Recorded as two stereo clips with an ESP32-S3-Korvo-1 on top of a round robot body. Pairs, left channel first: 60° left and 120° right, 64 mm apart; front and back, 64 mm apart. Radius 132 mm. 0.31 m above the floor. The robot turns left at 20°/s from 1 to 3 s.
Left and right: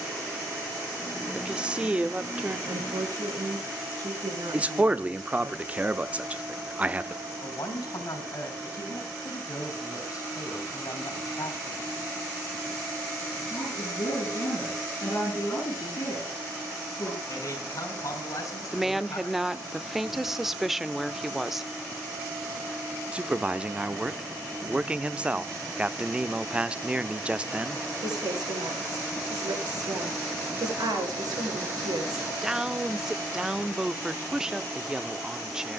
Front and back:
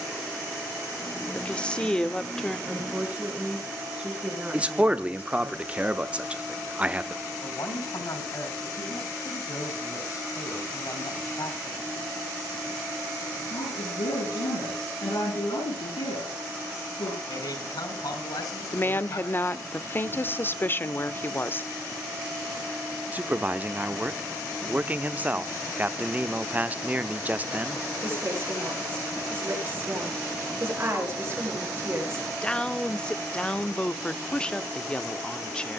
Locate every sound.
1.3 s a woman speaking: 55° right, 1.3 m; by 2.6 s 80° right, 1.3 m
2.7 s a woman speaking: 105° right, 4 m; by 5.5 s 110° right, 4 m
4.5 s a man speaking: 145° right, 1.0 m
7.2 s a woman speaking: 30° left, 4.5 m
13.5 s a woman speaking: 15° left, 8 m
17.3 s a man speaking: 25° left, 5 m
18.7 s a woman speaking: 35° right, 1.0 m
23.1 s a man speaking: 165° right, 0.9 m
28.0 s a woman speaking: 120° right, 9 m
32.2 s a woman speaking: 55° right, 0.9 m